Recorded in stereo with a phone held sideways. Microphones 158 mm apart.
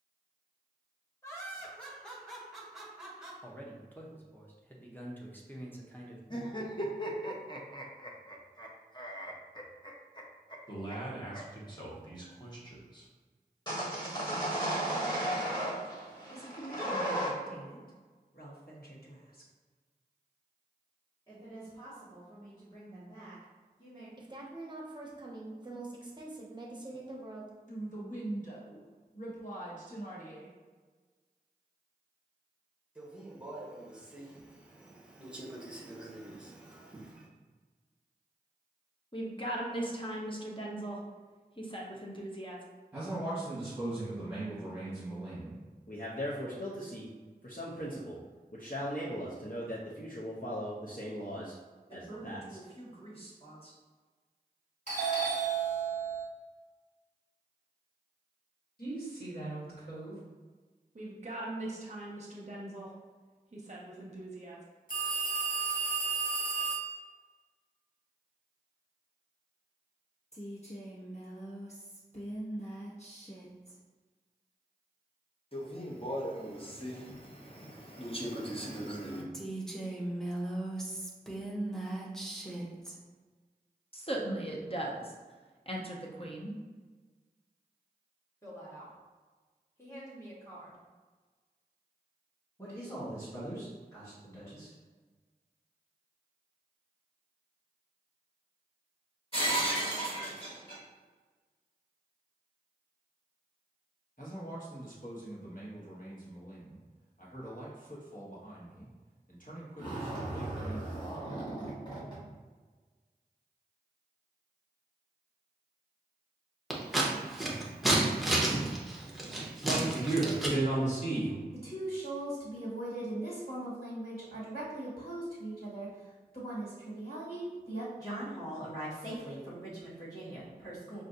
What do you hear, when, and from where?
1.2 s laughter: 15° left (ahead or behind), 0.9 m; by 3.3 s 5° right (ahead or behind), 1.8 m
3.4 s a man speaking: 10° left (ahead or behind), 0.7 m
6.3 s laughter: 30° left (ahead or behind), 0.6 m
10.7 s a man speaking: 25° left (ahead or behind), 1.2 m
13.7 s sawing: 25° left (ahead or behind), 0.9 m
16.3 s a woman speaking: 65° left (ahead or behind), 0.8 m
21.3 s a woman speaking: 25° left (ahead or behind), 1.7 m
24.2 s a woman speaking: 25° right (ahead or behind), 0.7 m
27.7 s a woman speaking: 50° left (ahead or behind), 1.2 m
33.0 s a man speaking: 5° right (ahead or behind), 0.9 m
39.1 s a woman speaking: 30° left (ahead or behind), 0.8 m
42.9 s a man speaking: 10° right (ahead or behind), 1.5 m
45.9 s a man speaking: 60° left (ahead or behind), 0.6 m
51.9 s a woman speaking: 35° left (ahead or behind), 1.5 m
54.9 s a doorbell: 45° left (ahead or behind), 1.6 m
58.8 s a woman speaking: 70° left (ahead or behind), 1.5 m
61.0 s a woman speaking: 45° right (ahead or behind), 0.6 m
64.9 s a phone ringing: 55° left (ahead or behind), 0.9 m
70.3 s a woman speaking: 40° left (ahead or behind), 1.4 m
75.5 s a man speaking: 35° left (ahead or behind), 0.8 m
79.3 s a woman speaking: 5° left (ahead or behind), 0.7 m
83.9 s a woman speaking: 35° left (ahead or behind), 0.6 m
88.4 s a woman speaking: 20° left (ahead or behind), 1.3 m
92.6 s a man speaking: 15° left (ahead or behind), 1.1 m
99.3 s breaking glass: 35° left (ahead or behind), 1.6 m
104.2 s a man speaking: 55° left (ahead or behind), 1.2 m
109.8 s a zipper: 30° left (ahead or behind), 1.7 m
116.7 s scissors: centre (ahead or behind), 0.7 m
119.7 s a man speaking: 45° left (ahead or behind), 1.6 m
121.5 s a woman speaking: 65° left (ahead or behind), 1.7 m
128.0 s a woman speaking: 20° left (ahead or behind), 1.5 m